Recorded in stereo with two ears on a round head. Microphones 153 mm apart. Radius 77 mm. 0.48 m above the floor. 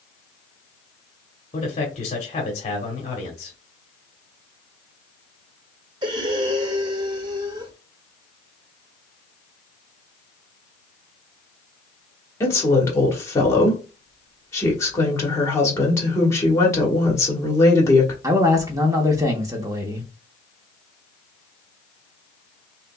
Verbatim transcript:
What effect do such habits have on the audience? "Excellent old fellow!" she exclaimed to her husband, to whom she went at once and related the "I will ask none other thing," said the lady.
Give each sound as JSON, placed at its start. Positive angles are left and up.
{"t": 1.5, "sound": "a man speaking", "side_deg": 40, "distance_m": 1.1}
{"t": 6.0, "sound": "breathing", "side_deg": -30, "distance_m": 0.6}
{"t": 12.4, "sound": "a woman speaking", "side_deg": 20, "distance_m": 1.3}
{"t": 18.2, "sound": "a man speaking", "side_deg": -20, "distance_m": 0.8}